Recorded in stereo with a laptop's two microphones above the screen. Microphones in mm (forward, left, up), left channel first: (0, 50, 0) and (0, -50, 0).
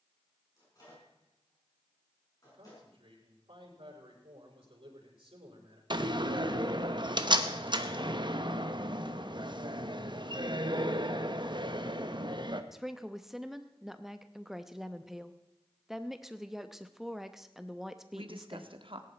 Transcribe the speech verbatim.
Concentrate in fine powdery form was delivered in similar manner Sprinkle with cinnamon, nutmeg and grated lemon peel. Then mix with the yolks of four eggs and the whites beaten stiff.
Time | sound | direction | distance
0.6 | a microwave | 40° left (ahead or behind) | 7 m
2.4 | a man speaking | 65° right (ahead or behind) | 5 m
5.9 | a door slam | 50° right (ahead or behind) | 0.8 m
12.7 | a woman speaking | 5° right (ahead or behind) | 0.8 m
18.1 | a woman speaking | 60° right (ahead or behind) | 1.5 m